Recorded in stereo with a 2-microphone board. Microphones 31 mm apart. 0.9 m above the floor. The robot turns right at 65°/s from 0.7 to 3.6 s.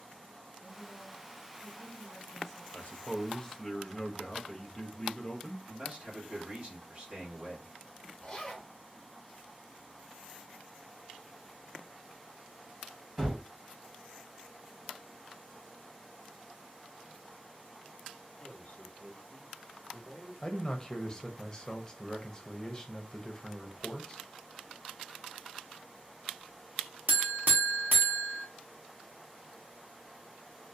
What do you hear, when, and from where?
0.6 s a woman speaking: 55° left, 1.6 m; by 2.6 s straight behind, 1.6 m
2.7 s a man speaking: 110° left, 0.6 m; by 5.6 s 165° left, 0.6 m
5.7 s a man speaking: 50° right (ahead or behind), 1.2 m
8.2 s a zipper: 20° left (ahead or behind), 1.3 m
13.2 s a gunshot: 15° right (ahead or behind), 1.3 m
18.4 s a man speaking: 55° left (ahead or behind), 1.0 m
20.4 s a man speaking: 20° left (ahead or behind), 0.6 m
27.1 s a buzzer: 70° right (ahead or behind), 0.6 m